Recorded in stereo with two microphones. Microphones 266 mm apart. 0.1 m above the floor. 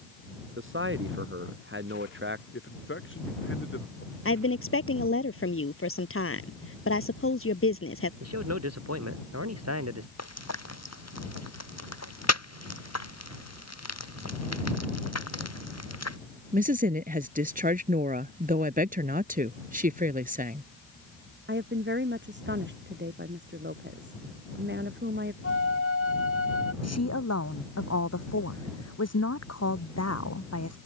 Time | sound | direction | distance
0.6 | a man speaking | 50° right (ahead or behind) | ?
2.5 | a man speaking | 45° left (ahead or behind) | ?
4.2 | a woman speaking | 55° left (ahead or behind) | ?
8.2 | a man speaking | 65° right (ahead or behind) | ?
10.2 | frying | 70° left (ahead or behind) | ?
16.5 | a woman speaking | 30° right (ahead or behind) | ?
21.5 | a woman speaking | 40° right (ahead or behind) | ?
25.4 | a flute | 55° left (ahead or behind) | ?
26.8 | a woman speaking | 70° left (ahead or behind) | ?